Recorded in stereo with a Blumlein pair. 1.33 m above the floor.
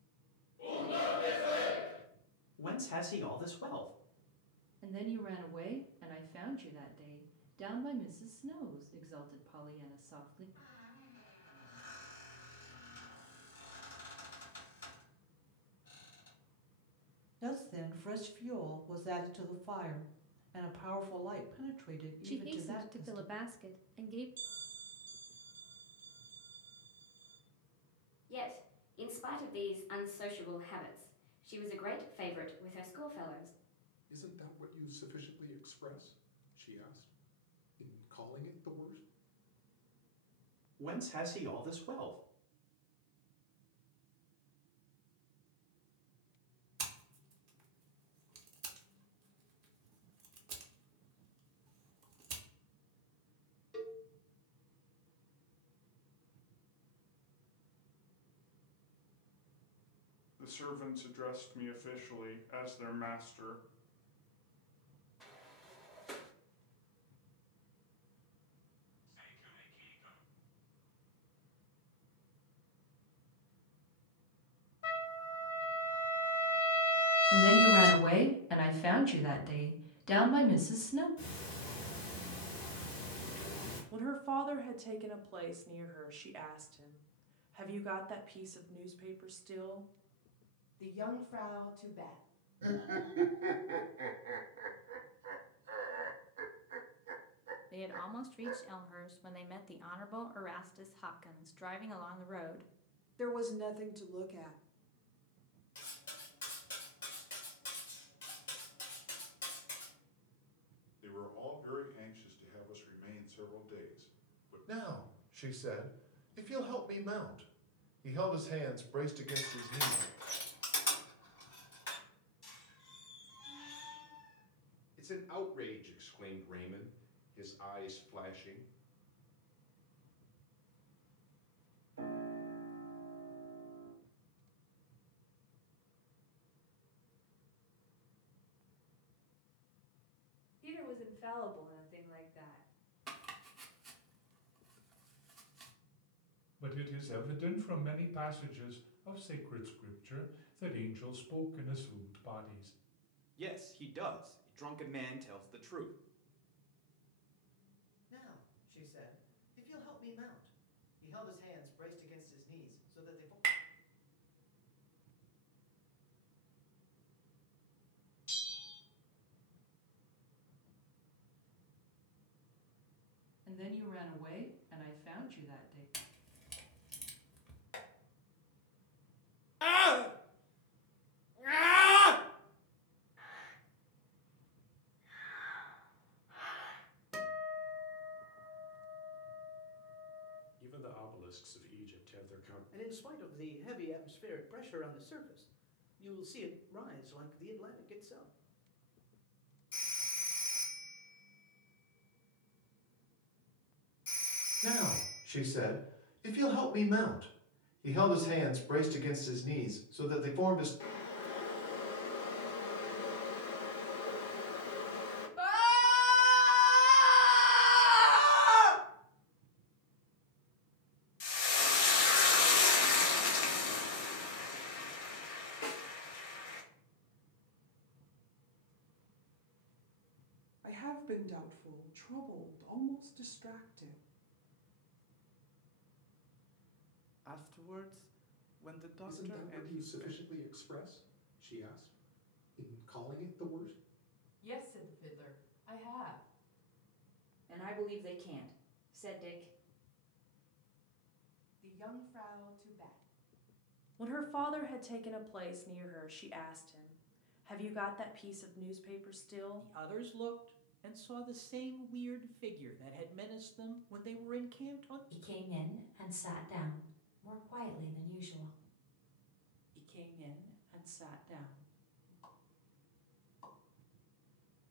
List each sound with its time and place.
0.6 s a shout: 60° left, 0.9 m
2.6 s a man speaking: 65° left, 0.7 m
4.8 s a woman speaking: 40° right, 0.5 m
10.6 s a squeak: 70° left, 1.8 m
17.4 s a woman speaking: 25° right, 0.9 m
22.2 s a woman speaking: 20° right, 0.5 m
24.4 s a bell: 55° right, 0.6 m
28.3 s a woman speaking: 50° left, 1.3 m
34.1 s a man speaking: 70° left, 0.5 m
40.8 s a man speaking: 40° right, 0.7 m
46.8 s scissors: 40° right, 0.8 m
53.7 s a cowbell: straight ahead, 0.6 m
60.4 s a man speaking: 55° left, 0.8 m
65.2 s a sliding door: 5° right, 0.6 m
69.1 s whispering: 65° left, 0.9 m
74.8 s a trumpet: 65° left, 0.7 m
77.3 s a woman speaking: 25° left, 1.2 m
81.2 s ticking: 45° left, 1.3 m
83.9 s a woman speaking: 35° right, 0.6 m
90.8 s a woman speaking: 55° left, 0.7 m
92.6 s laughter: 60° right, 0.6 m
97.7 s a woman speaking: 10° left, 0.6 m
103.2 s a woman speaking: straight ahead, 0.6 m
105.8 s cutlery clinking: 60° left, 1.9 m
111.0 s a man speaking: 60° left, 1.2 m
114.7 s a man speaking: 30° right, 0.9 m
119.3 s crushing: 65° left, 1.6 m
122.4 s a squeak: 25° left, 1.2 m
125.0 s a man speaking: 45° left, 1.2 m
132.0 s a piano: 70° right, 0.6 m
140.6 s a woman speaking: 40° left, 1.4 m
143.1 s chopping: 15° right, 0.7 m
146.6 s a man speaking: 30° left, 1.2 m
153.4 s a man speaking: 20° right, 0.7 m
158.1 s a man speaking: 65° left, 0.9 m
163.4 s tapping: 45° right, 0.6 m
168.3 s a bell: 55° left, 1.1 m
173.5 s a woman speaking: straight ahead, 1.0 m
175.9 s a camera shutter: 5° left, 0.9 m
177.7 s tapping: 55° left, 0.8 m
179.6 s a scream: 30° left, 0.7 m
183.2 s breathing: 10° left, 0.8 m
187.1 s a guitar: straight ahead, 0.8 m
190.6 s a man speaking: 30° left, 1.0 m
192.7 s a man speaking: 20° left, 0.9 m
199.7 s a phone ringing: 60° left, 1.4 m
204.6 s a man speaking: 55° left, 1.6 m
210.8 s boiling: 60° left, 0.5 m
215.4 s a shout: 30° left, 1.2 m
221.2 s frying: 50° left, 0.6 m
225.6 s a snare drum: 65° left, 1.7 m
230.6 s a woman speaking: 70° right, 0.6 m
237.2 s a man speaking: 5° left, 0.6 m
239.1 s a man speaking: 55° left, 1.5 m
244.4 s a woman speaking: 50° left, 1.9 m
247.5 s a woman speaking: 10° right, 0.7 m
251.6 s a woman speaking: 10° left, 1.0 m
254.0 s a woman speaking: 15° left, 0.7 m
259.6 s a man speaking: 45° right, 0.5 m
265.1 s a woman speaking: 50° left, 1.8 m
269.8 s a woman speaking: 50° right, 0.7 m
272.2 s a pop: 40° left, 1.6 m